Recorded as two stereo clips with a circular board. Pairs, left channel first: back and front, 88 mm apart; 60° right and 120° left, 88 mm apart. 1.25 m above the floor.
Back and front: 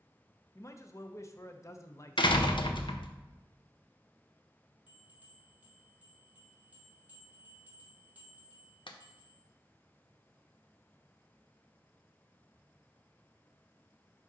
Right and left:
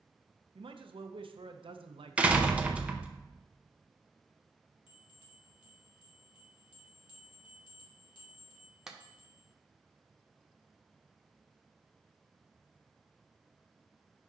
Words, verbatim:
You might just well wish for a dozen lights.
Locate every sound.
0.6 s a man speaking: 125° left, 0.7 m
2.2 s a door slam: 165° right, 0.7 m
4.9 s a bell: 70° right, 1.8 m
8.9 s a clap: 155° right, 0.7 m